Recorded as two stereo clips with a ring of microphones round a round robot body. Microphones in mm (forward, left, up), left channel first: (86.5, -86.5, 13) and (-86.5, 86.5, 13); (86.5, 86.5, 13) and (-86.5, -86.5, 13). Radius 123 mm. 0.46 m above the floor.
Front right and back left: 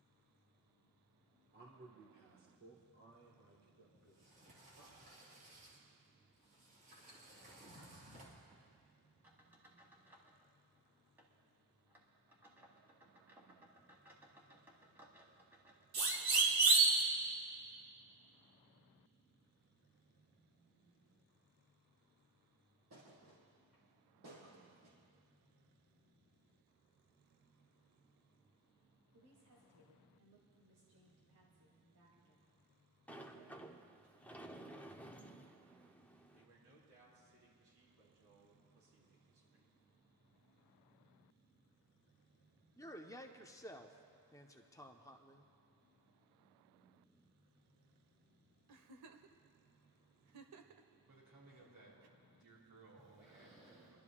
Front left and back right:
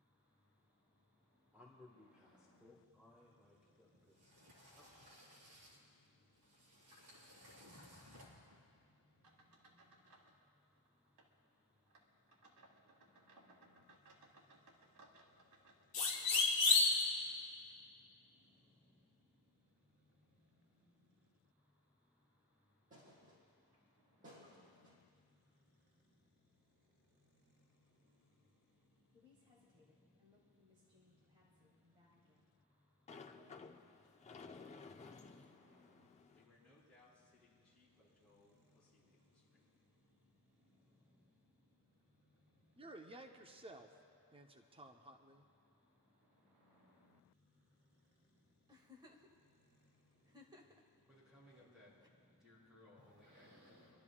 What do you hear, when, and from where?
1.5 s a man speaking: 145° left, 1.6 m; by 4.9 s 135° left, 3 m
3.9 s a sliding door: 165° right, 3 m
9.2 s a squeak: 145° right, 1.6 m
15.9 s a siren: 105° left, 2.5 m; by 17.0 s 120° left, 3 m
22.9 s a thud: 165° left, 4.5 m
29.1 s a woman speaking: 155° left, 2 m
33.1 s a sliding door: 30° left, 0.7 m
36.3 s a man speaking: 130° left, 5 m
42.8 s a man speaking: 105° right, 0.7 m
48.7 s a giggle: 150° left, 1.0 m
51.1 s a man speaking: 135° left, 5 m
53.0 s breathing: 160° right, 5 m